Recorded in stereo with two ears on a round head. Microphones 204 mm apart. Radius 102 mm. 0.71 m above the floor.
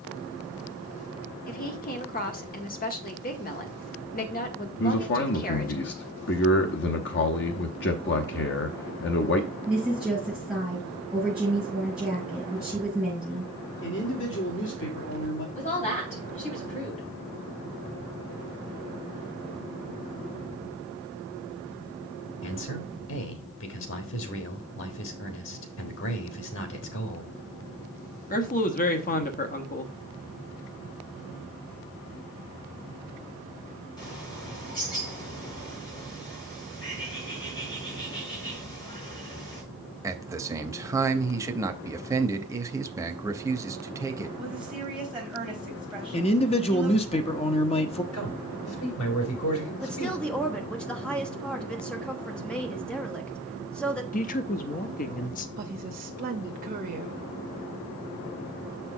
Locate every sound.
1.5 s a woman speaking: 40° left (ahead or behind), 1.4 m
4.8 s a man speaking: 50° left (ahead or behind), 0.7 m
9.7 s a woman speaking: 5° right (ahead or behind), 5.5 m
13.8 s a man speaking: 55° left (ahead or behind), 2 m
15.6 s a woman speaking: 35° left (ahead or behind), 5 m
22.4 s a man speaking: 60° left (ahead or behind), 1.6 m
28.3 s a man speaking: 40° left (ahead or behind), 1.1 m
34.0 s a bird: 20° left (ahead or behind), 4 m
40.0 s a man speaking: 15° right (ahead or behind), 0.7 m
44.4 s a woman speaking: 5° right (ahead or behind), 4 m
46.1 s a man speaking: 25° left (ahead or behind), 0.7 m
48.1 s a man speaking: 70° left (ahead or behind), 3 m
49.8 s a woman speaking: 5° left (ahead or behind), 1.0 m
54.1 s a woman speaking: 35° left (ahead or behind), 0.6 m
55.6 s a woman speaking: 40° right (ahead or behind), 0.8 m